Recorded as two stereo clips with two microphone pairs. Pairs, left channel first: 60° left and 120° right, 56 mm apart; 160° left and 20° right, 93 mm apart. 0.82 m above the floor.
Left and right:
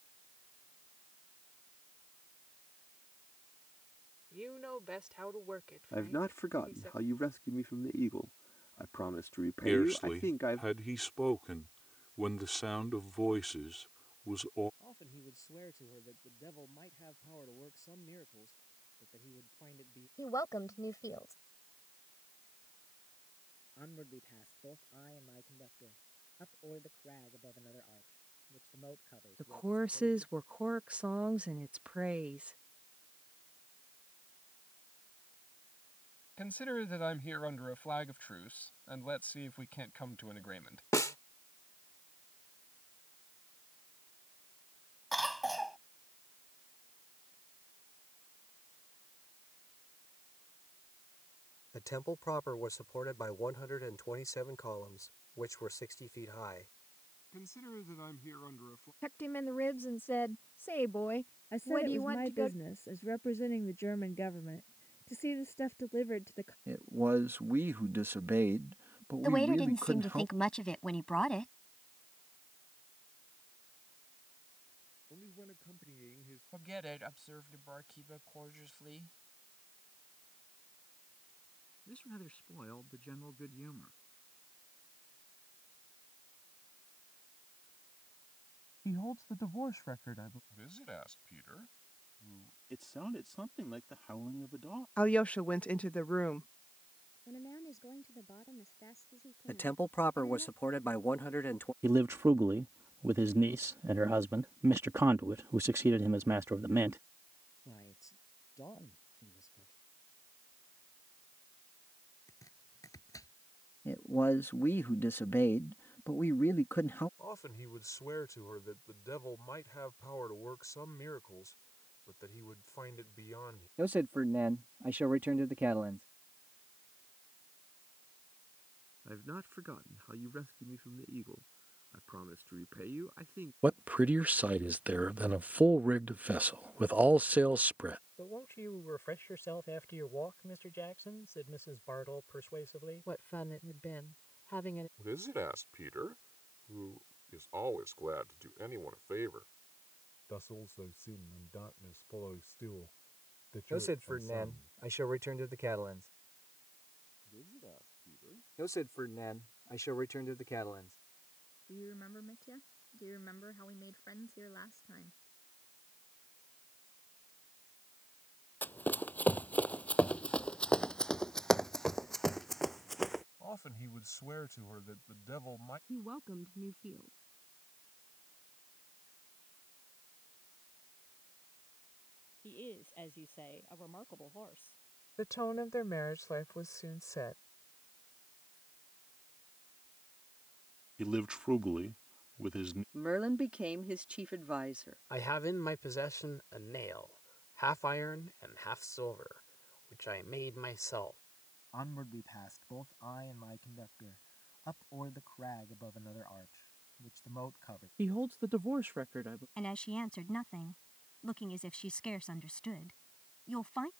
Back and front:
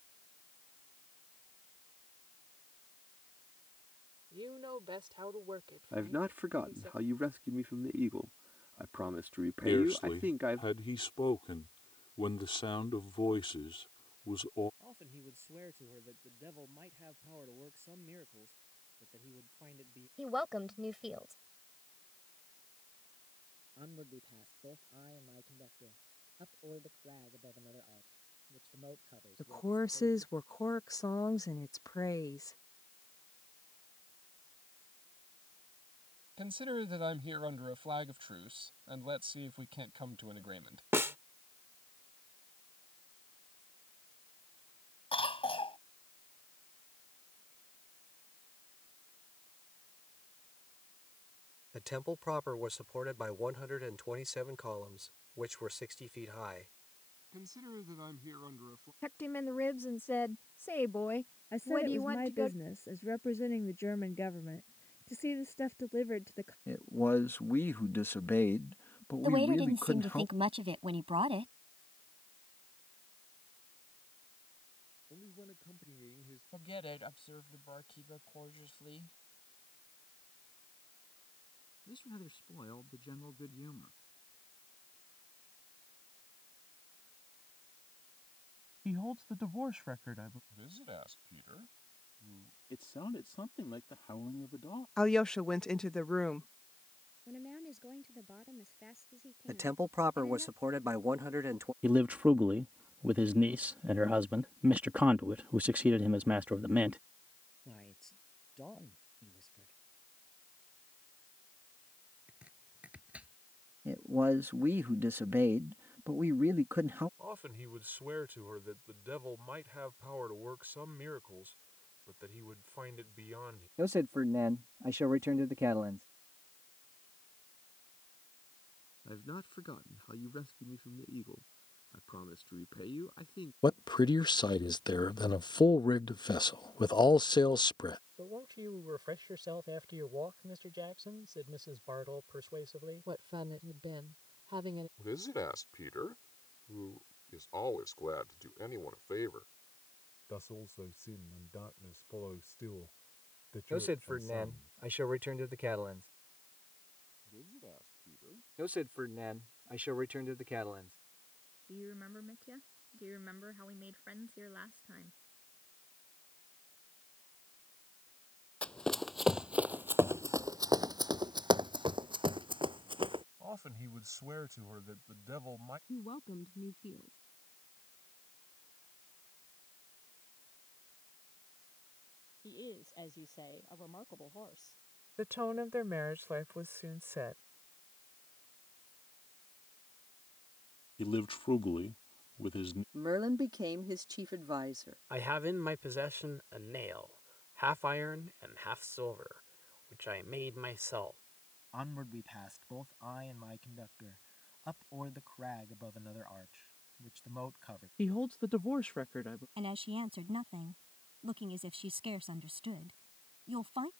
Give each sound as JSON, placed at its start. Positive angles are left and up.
{"t": 4.3, "sound": "a woman speaking", "azimuth_deg": -45}
{"t": 5.9, "sound": "a man speaking", "azimuth_deg": 45}
{"t": 9.7, "sound": "a man speaking", "azimuth_deg": 145}
{"t": 14.8, "sound": "a man speaking", "azimuth_deg": 45}
{"t": 20.2, "sound": "a woman speaking", "azimuth_deg": 65}
{"t": 23.8, "sound": "a man speaking", "azimuth_deg": 10}
{"t": 29.4, "sound": "a woman speaking", "azimuth_deg": 180}
{"t": 36.4, "sound": "a man speaking", "azimuth_deg": 0}
{"t": 40.9, "sound": "a snare drum", "azimuth_deg": 45}
{"t": 45.1, "sound": "a cough", "azimuth_deg": 150}
{"t": 51.7, "sound": "a man speaking", "azimuth_deg": 65}
{"t": 57.3, "sound": "a man speaking", "azimuth_deg": 30}
{"t": 59.0, "sound": "a woman speaking", "azimuth_deg": 100}
{"t": 61.5, "sound": "a woman speaking", "azimuth_deg": 100}
{"t": 66.7, "sound": "a man speaking", "azimuth_deg": -145}
{"t": 69.2, "sound": "a woman speaking", "azimuth_deg": -15}
{"t": 75.1, "sound": "a man speaking", "azimuth_deg": 115}
{"t": 76.5, "sound": "a woman speaking", "azimuth_deg": 155}
{"t": 81.9, "sound": "a man speaking", "azimuth_deg": 130}
{"t": 88.8, "sound": "a woman speaking", "azimuth_deg": 65}
{"t": 90.5, "sound": "a man speaking", "azimuth_deg": -15}
{"t": 92.7, "sound": "a man speaking", "azimuth_deg": 145}
{"t": 95.0, "sound": "a woman speaking", "azimuth_deg": 90}
{"t": 97.3, "sound": "a woman speaking", "azimuth_deg": 65}
{"t": 99.5, "sound": "a man speaking", "azimuth_deg": 30}
{"t": 101.8, "sound": "a man speaking", "azimuth_deg": -90}
{"t": 107.7, "sound": "a man speaking", "azimuth_deg": 75}
{"t": 112.3, "sound": "chopping", "azimuth_deg": 55}
{"t": 113.8, "sound": "a man speaking", "azimuth_deg": 40}
{"t": 117.2, "sound": "a man speaking", "azimuth_deg": 50}
{"t": 123.8, "sound": "a man speaking", "azimuth_deg": -70}
{"t": 129.1, "sound": "a man speaking", "azimuth_deg": -170}
{"t": 133.6, "sound": "a man speaking", "azimuth_deg": 180}
{"t": 138.2, "sound": "a man speaking", "azimuth_deg": 20}
{"t": 143.1, "sound": "a woman speaking", "azimuth_deg": 5}
{"t": 145.0, "sound": "a man speaking", "azimuth_deg": -155}
{"t": 150.3, "sound": "a man speaking", "azimuth_deg": 100}
{"t": 153.7, "sound": "a man speaking", "azimuth_deg": -90}
{"t": 157.2, "sound": "a man speaking", "azimuth_deg": 70}
{"t": 158.6, "sound": "a man speaking", "azimuth_deg": 55}
{"t": 161.7, "sound": "a woman speaking", "azimuth_deg": 55}
{"t": 168.6, "sound": "running footsteps", "azimuth_deg": 90}
{"t": 173.4, "sound": "a man speaking", "azimuth_deg": 35}
{"t": 175.9, "sound": "a woman speaking", "azimuth_deg": 160}
{"t": 182.4, "sound": "a woman speaking", "azimuth_deg": 115}
{"t": 185.2, "sound": "a woman speaking", "azimuth_deg": 45}
{"t": 191.0, "sound": "a man speaking", "azimuth_deg": 165}
{"t": 192.9, "sound": "a woman speaking", "azimuth_deg": -55}
{"t": 195.1, "sound": "a man speaking", "azimuth_deg": 45}
{"t": 201.7, "sound": "a man speaking", "azimuth_deg": 65}
{"t": 208.0, "sound": "a woman speaking", "azimuth_deg": -135}
{"t": 209.6, "sound": "a woman speaking", "azimuth_deg": -10}